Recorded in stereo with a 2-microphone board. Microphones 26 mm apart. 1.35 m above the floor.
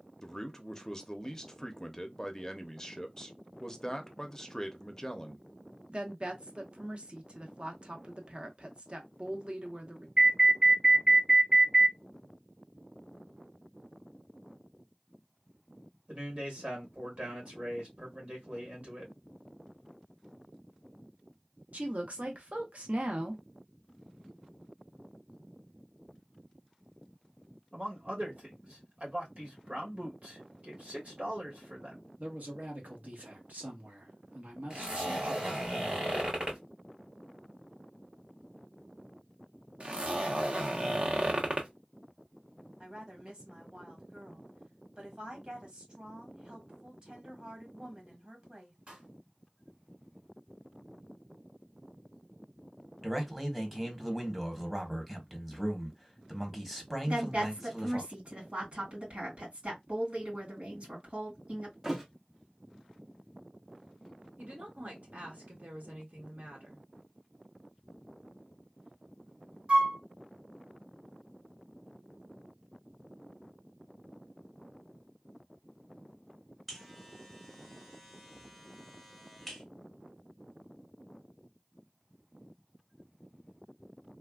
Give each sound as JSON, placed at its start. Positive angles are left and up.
{"t": 0.2, "sound": "a man speaking", "side_deg": 20, "distance_m": 0.6}
{"t": 5.9, "sound": "a woman speaking", "side_deg": -40, "distance_m": 0.7}
{"t": 10.2, "sound": "an alarm", "side_deg": -50, "distance_m": 1.2}
{"t": 16.1, "sound": "a man speaking", "side_deg": -55, "distance_m": 1.9}
{"t": 21.7, "sound": "a woman speaking", "side_deg": -60, "distance_m": 0.7}
{"t": 27.7, "sound": "a man speaking", "side_deg": -55, "distance_m": 1.8}
{"t": 32.2, "sound": "a man speaking", "side_deg": -80, "distance_m": 1.2}
{"t": 34.7, "sound": "a zipper", "side_deg": -40, "distance_m": 2.5}
{"t": 39.8, "sound": "a zipper", "side_deg": -50, "distance_m": 0.7}
{"t": 42.8, "sound": "a woman speaking", "side_deg": -40, "distance_m": 1.5}
{"t": 48.9, "sound": "a pop", "side_deg": -45, "distance_m": 2.5}
{"t": 53.0, "sound": "a man speaking", "side_deg": -10, "distance_m": 1.1}
{"t": 57.1, "sound": "a woman speaking", "side_deg": -50, "distance_m": 2.5}
{"t": 61.8, "sound": "a thud", "side_deg": -20, "distance_m": 0.8}
{"t": 64.4, "sound": "a woman speaking", "side_deg": -80, "distance_m": 1.2}
{"t": 69.7, "sound": "a flute", "side_deg": -45, "distance_m": 0.7}
{"t": 76.7, "sound": "a buzzer", "side_deg": 0, "distance_m": 1.5}